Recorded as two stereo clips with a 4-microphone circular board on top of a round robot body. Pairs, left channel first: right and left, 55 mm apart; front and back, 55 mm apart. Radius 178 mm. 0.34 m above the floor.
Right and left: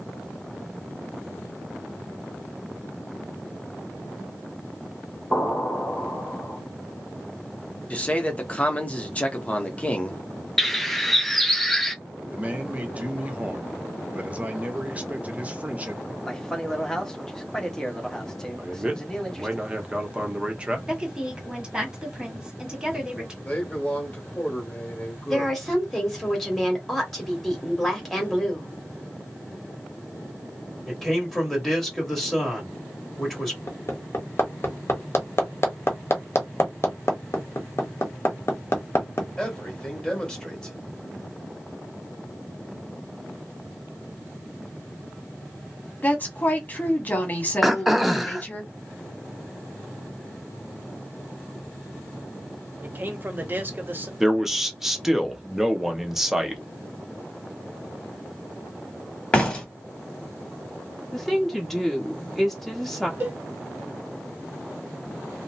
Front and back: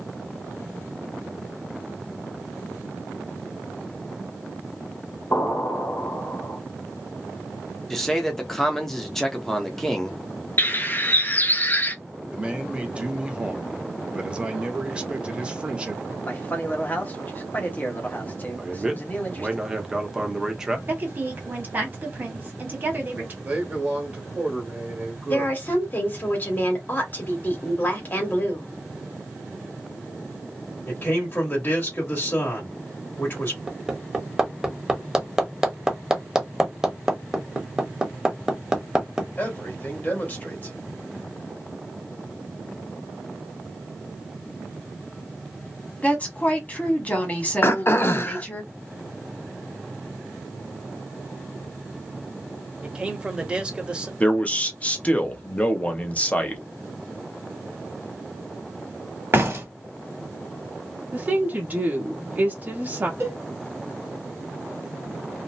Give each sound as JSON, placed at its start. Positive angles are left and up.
{"t": 5.3, "sound": "an explosion", "azimuth_deg": -5, "distance_m": 1.5}
{"t": 7.9, "sound": "a man speaking", "azimuth_deg": -75, "distance_m": 1.0}
{"t": 10.6, "sound": "a bird", "azimuth_deg": -5, "distance_m": 0.8}
{"t": 12.3, "sound": "a man speaking", "azimuth_deg": 125, "distance_m": 1.0}
{"t": 16.2, "sound": "a man speaking", "azimuth_deg": -20, "distance_m": 1.2}
{"t": 18.6, "sound": "a man speaking", "azimuth_deg": 115, "distance_m": 1.0}
{"t": 20.9, "sound": "a woman speaking", "azimuth_deg": 160, "distance_m": 1.8}
{"t": 23.4, "sound": "a man speaking", "azimuth_deg": -135, "distance_m": 1.5}
{"t": 25.3, "sound": "a woman speaking", "azimuth_deg": -5, "distance_m": 1.7}
{"t": 30.9, "sound": "a man speaking", "azimuth_deg": -5, "distance_m": 1.8}
{"t": 33.7, "sound": "hammering", "azimuth_deg": -105, "distance_m": 1.0}
{"t": 39.4, "sound": "a man speaking", "azimuth_deg": -20, "distance_m": 1.8}
{"t": 46.0, "sound": "a woman speaking", "azimuth_deg": -50, "distance_m": 1.4}
{"t": 47.6, "sound": "throat clearing", "azimuth_deg": 5, "distance_m": 0.7}
{"t": 52.8, "sound": "a man speaking", "azimuth_deg": 115, "distance_m": 1.0}
{"t": 54.2, "sound": "a man speaking", "azimuth_deg": 15, "distance_m": 0.9}
{"t": 59.3, "sound": "a door slam", "azimuth_deg": -155, "distance_m": 1.3}
{"t": 61.1, "sound": "a woman speaking", "azimuth_deg": -175, "distance_m": 1.2}
{"t": 63.2, "sound": "a cowbell", "azimuth_deg": 140, "distance_m": 1.0}